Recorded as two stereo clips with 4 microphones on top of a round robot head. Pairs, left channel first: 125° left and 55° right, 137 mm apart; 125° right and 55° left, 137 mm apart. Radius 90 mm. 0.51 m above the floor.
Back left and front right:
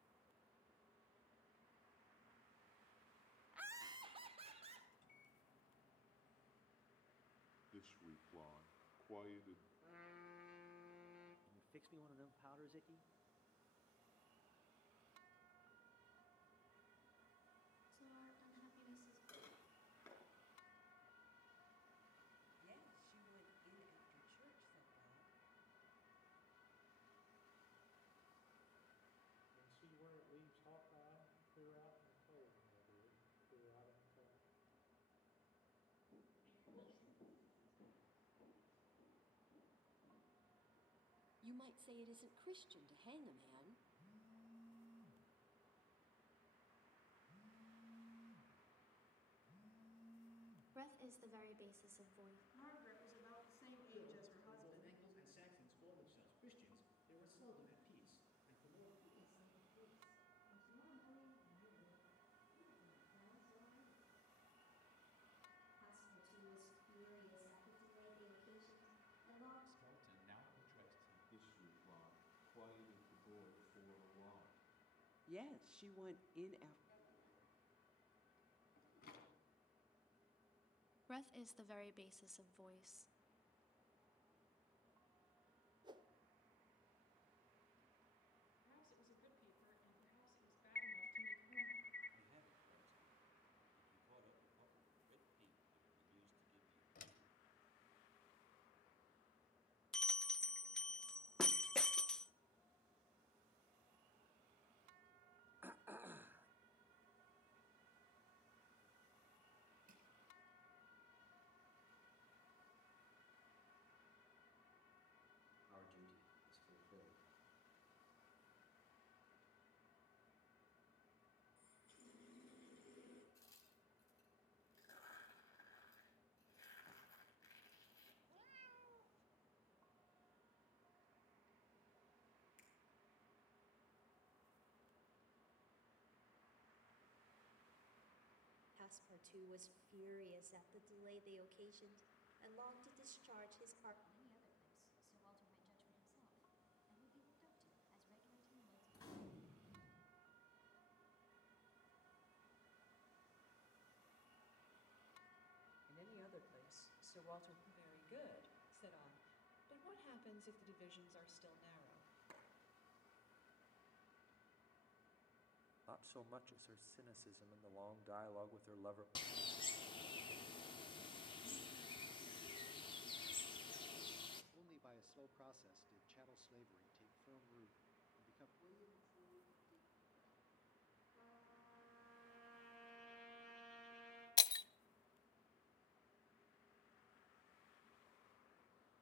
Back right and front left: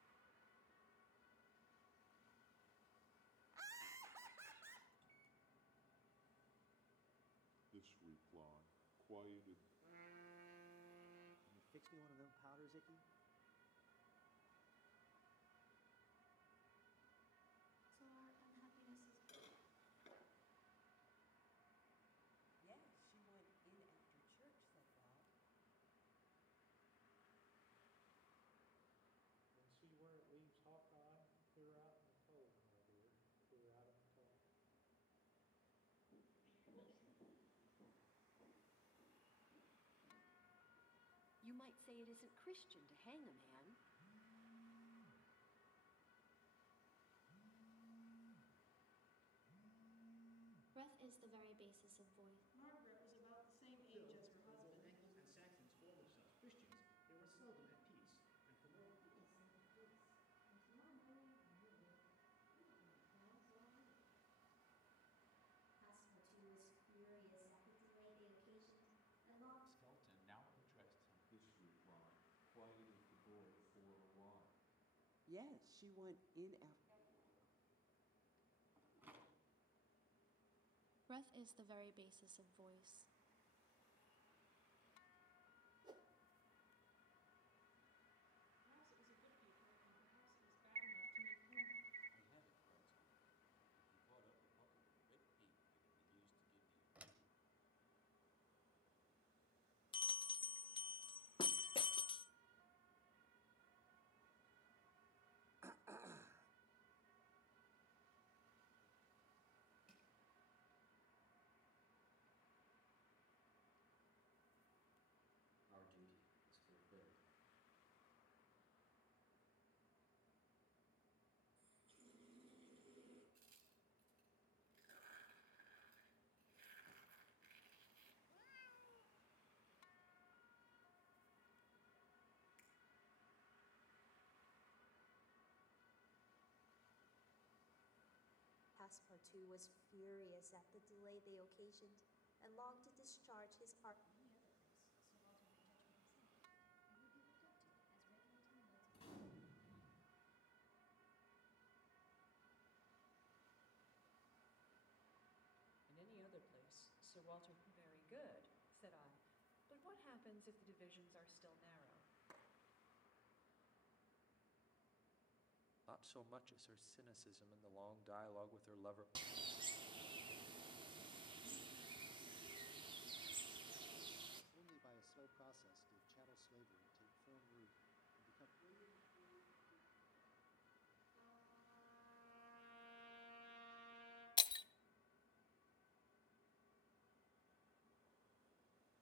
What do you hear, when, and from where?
3.5 s laughter: 25° left, 0.7 m; by 4.8 s 15° right, 2 m
4.9 s a microwave: 105° left, 3 m
7.7 s a man speaking: 45° left, 0.9 m
9.8 s a trumpet: 30° left, 1.8 m
11.5 s a man speaking: 15° left, 0.7 m
17.9 s a woman speaking: 130° left, 5 m
19.3 s dishes clattering: 165° right, 5.5 m
22.6 s a woman speaking: 50° right, 2.5 m
29.5 s a man speaking: 95° left, 2 m
36.1 s footsteps: 100° right, 0.6 m; by 41.0 s 160° left, 6.5 m
41.4 s a woman speaking: 50° right, 1.2 m
44.0 s a phone buzzing: 160° right, 4.5 m
50.8 s a woman speaking: 15° left, 1.9 m
52.5 s a woman speaking: 170° right, 6 m
53.9 s a man speaking: 140° left, 9 m
59.0 s a woman speaking: 120° left, 9 m
65.8 s a woman speaking: 65° left, 6 m
69.7 s a man speaking: 30° right, 4.5 m
71.3 s a man speaking: 170° left, 5 m
75.3 s a woman speaking: 25° left, 0.9 m
76.9 s a drawer: 135° left, 3.5 m
81.1 s a woman speaking: 30° left, 0.8 m
85.8 s a whoosh: straight ahead, 1.0 m
88.7 s a woman speaking: 100° left, 7 m
90.8 s an alarm: 45° left, 1.3 m
92.1 s a man speaking: 80° right, 2.5 m
97.0 s a door slam: 135° left, 1.9 m
99.9 s a bell: 155° right, 0.5 m
105.6 s throat clearing: 5° left, 0.6 m
109.9 s crushing: 30° right, 4.5 m
115.7 s a man speaking: 35° left, 9 m
121.6 s a running tap: 110° left, 5 m
123.3 s a crack: 60° left, 3.5 m
128.2 s a cat meowing: 100° right, 0.8 m
132.6 s a finger snap: 155° left, 8 m
138.8 s a woman speaking: 55° right, 1.6 m
144.0 s a woman speaking: 150° right, 3.5 m
148.9 s a gunshot: 175° right, 9 m
155.9 s a woman speaking: 170° right, 2.5 m
157.7 s a woman speaking: 160° left, 2.5 m
162.3 s a clap: 5° right, 4.5 m
165.9 s a man speaking: 25° right, 0.9 m
169.2 s a bird: 90° left, 1.6 m
174.5 s a man speaking: 130° right, 0.9 m
178.6 s a woman speaking: 175° right, 4.5 m
181.2 s a trumpet: 35° left, 8 m
184.4 s breaking glass: straight behind, 0.6 m